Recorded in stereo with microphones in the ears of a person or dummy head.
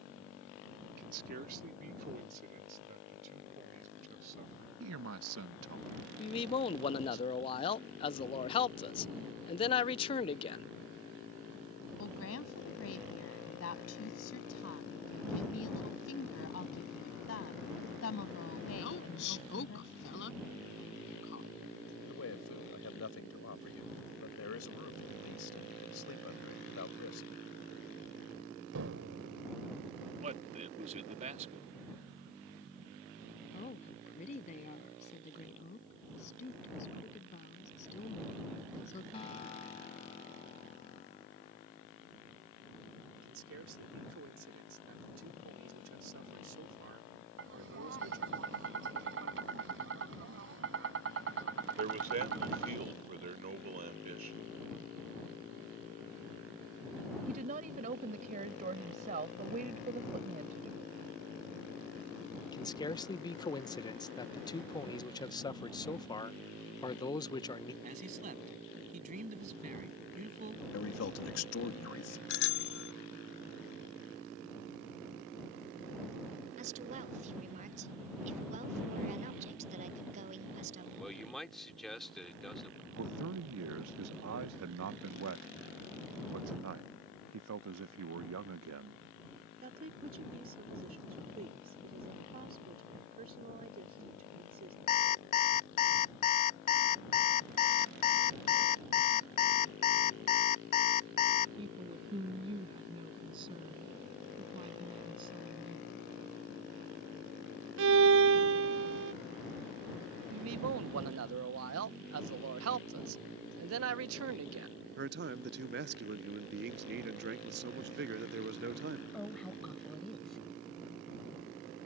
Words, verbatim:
It can scarcely be coincidence that the two ponies which have suffered... Hear my son talk. We moaned one another a while, as the Lord helped us, and then I returned again. We'll grant for the graybeard, without tooth or tongue. Give me a little finger, I'll give you a thumb. Thumb will go away. Don't choke, fella. You cough. In the way of food, I have nothing to offer you, but there is a roof at least, and you can sleep under it without risk. What then was in the basket? Oh, how pretty they are, said the great oak. Stooped to his crooked boughs, still moving, so it can scarcely be coincidence that the two ponies which have suffered so far are those which are walking. There was ample field for their noble ambition. He did not even open the carriage door himself, but waited for the footman to do it. It can scarcely be coincidence that the two ponies which have suffered so far are those which are neat. As he slept, he dreamed of his very beautiful... Harry felt an extraordinary thrill. As to wealth, he remarked, if wealth were an object that I could go in quest of... Well, you might suggest that it doesn't... For thirty years, his eyes had not been wet, but tonight he felt as if he were young again. Now take which of these suppositions you please. It is impossible to make personal identity to exist. People with whom you have no concern, replied the man solemnly. We moaned one another a while, as the Lord helped us, and then I returned again. For a time, the two masculine human beings ate and drank with so much vigor that there was no time. Oh, how awful it is.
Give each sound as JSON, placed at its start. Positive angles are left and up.
{"t": 1.0, "sound": "a man speaking", "side_deg": -55}
{"t": 4.8, "sound": "a man speaking", "side_deg": -70}
{"t": 6.2, "sound": "a man speaking", "side_deg": 30}
{"t": 12.0, "sound": "a woman speaking", "side_deg": 75}
{"t": 18.8, "sound": "a woman speaking", "side_deg": 70}
{"t": 22.0, "sound": "a man speaking", "side_deg": 85}
{"t": 28.7, "sound": "an explosion", "side_deg": -70}
{"t": 30.2, "sound": "a man speaking", "side_deg": -40}
{"t": 33.5, "sound": "a woman speaking", "side_deg": 45}
{"t": 39.1, "sound": "a guitar", "side_deg": 35}
{"t": 43.2, "sound": "a man speaking", "side_deg": -70}
{"t": 47.4, "sound": "tapping", "side_deg": -70}
{"t": 51.8, "sound": "a man speaking", "side_deg": -50}
{"t": 57.3, "sound": "a woman speaking", "side_deg": -40}
{"t": 62.5, "sound": "a man speaking", "side_deg": 20}
{"t": 67.8, "sound": "a man speaking", "side_deg": -40}
{"t": 70.7, "sound": "a man speaking", "side_deg": 80}
{"t": 72.3, "sound": "a bicycle bell", "side_deg": 70}
{"t": 76.6, "sound": "a woman speaking", "side_deg": -35}
{"t": 81.0, "sound": "a man speaking", "side_deg": 5}
{"t": 83.0, "sound": "a man speaking", "side_deg": -80}
{"t": 89.6, "sound": "a woman speaking", "side_deg": -45}
{"t": 94.9, "sound": "an alarm clock", "side_deg": 45}
{"t": 101.6, "sound": "a woman speaking", "side_deg": -30}
{"t": 107.8, "sound": "a violin", "side_deg": -70}
{"t": 110.3, "sound": "a man speaking", "side_deg": -75}
{"t": 115.0, "sound": "a man speaking", "side_deg": -50}
{"t": 119.1, "sound": "a woman speaking", "side_deg": 5}